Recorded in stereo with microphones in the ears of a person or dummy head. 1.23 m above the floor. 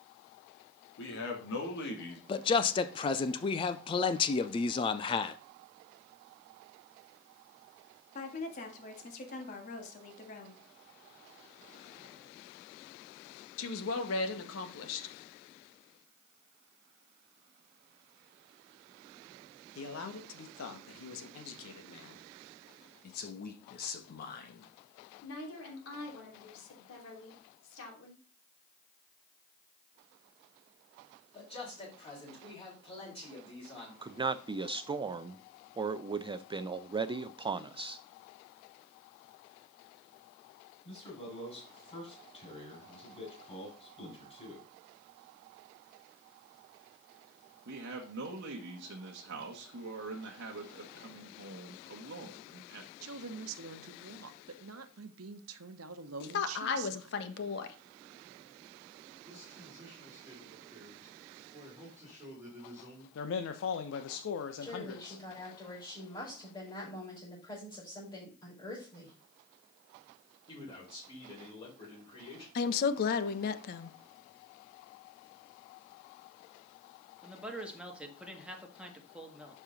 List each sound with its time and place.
1.0 s a man speaking: 70° left (ahead or behind), 3 m; by 2.2 s 55° left (ahead or behind), 2.5 m
2.3 s a man speaking: 30° left (ahead or behind), 0.5 m
8.2 s a woman speaking: 45° left (ahead or behind), 1.7 m
13.6 s a woman speaking: 70° left (ahead or behind), 1.6 m
19.8 s a man speaking: 75° left (ahead or behind), 1.4 m
23.0 s a man speaking: 50° left (ahead or behind), 1.2 m
25.2 s a woman speaking: 75° left (ahead or behind), 3 m
31.3 s a man speaking: 30° left (ahead or behind), 5 m
34.0 s a man speaking: 30° right (ahead or behind), 0.6 m
40.9 s a man speaking: 30° left (ahead or behind), 5.5 m
47.6 s a man speaking: 65° right (ahead or behind), 1.1 m
53.0 s a woman speaking: 65° right (ahead or behind), 1.0 m
56.2 s a woman speaking: 60° left (ahead or behind), 1.3 m
59.2 s a man speaking: 20° right (ahead or behind), 3.5 m
63.1 s a man speaking: 70° left (ahead or behind), 0.6 m
64.6 s a woman speaking: 20° left (ahead or behind), 5 m
70.5 s a man speaking: 25° left (ahead or behind), 4.5 m
72.5 s a woman speaking: 55° left (ahead or behind), 0.9 m
77.2 s a man speaking: 5° right (ahead or behind), 1.8 m